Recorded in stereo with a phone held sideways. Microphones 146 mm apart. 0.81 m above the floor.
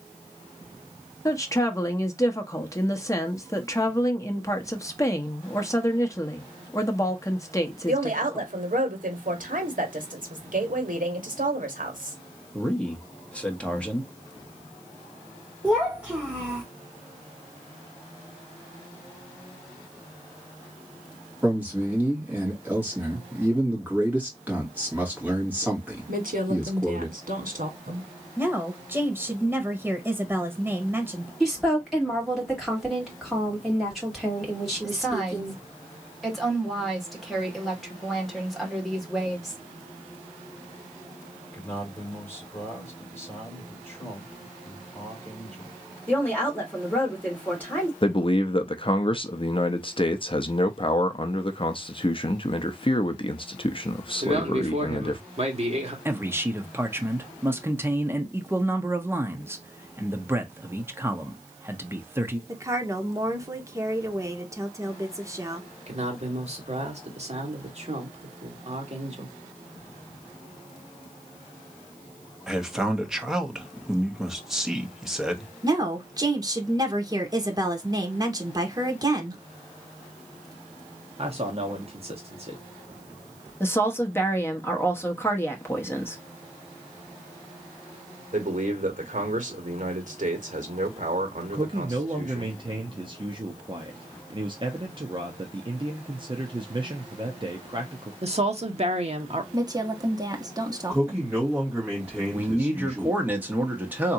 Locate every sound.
1.2 s a woman speaking: 20° left (ahead or behind), 0.8 m
7.9 s a woman speaking: 70° right (ahead or behind), 1.5 m
12.5 s a man speaking: 10° left (ahead or behind), 0.9 m
15.6 s a child speaking: 10° right (ahead or behind), 1.3 m
21.4 s a man speaking: 10° right (ahead or behind), 1.8 m
26.1 s a woman speaking: 75° right (ahead or behind), 1.5 m
28.4 s a woman speaking: 15° right (ahead or behind), 0.9 m
31.4 s a woman speaking: centre (ahead or behind), 2.5 m
34.8 s a woman speaking: centre (ahead or behind), 1.8 m
41.5 s a man speaking: 15° left (ahead or behind), 2.5 m
46.1 s a woman speaking: 10° left (ahead or behind), 2 m
48.0 s a man speaking: 35° left (ahead or behind), 0.5 m
54.2 s a man speaking: 45° right (ahead or behind), 1.6 m
56.0 s a man speaking: 15° right (ahead or behind), 0.8 m
62.5 s a woman speaking: 20° right (ahead or behind), 0.9 m
65.9 s a man speaking: 50° right (ahead or behind), 1.7 m
72.5 s a man speaking: 5° right (ahead or behind), 0.9 m
75.6 s a woman speaking: 25° right (ahead or behind), 1.0 m
81.2 s a man speaking: 45° right (ahead or behind), 1.0 m
83.6 s a woman speaking: 15° left (ahead or behind), 1.0 m
88.3 s a man speaking: 65° right (ahead or behind), 1.5 m
91.5 s a man speaking: 35° right (ahead or behind), 0.7 m
98.2 s a woman speaking: 45° right (ahead or behind), 0.7 m
99.5 s a woman speaking: 25° right (ahead or behind), 1.0 m
100.9 s a man speaking: 10° right (ahead or behind), 2 m
102.3 s a man speaking: 10° right (ahead or behind), 1.3 m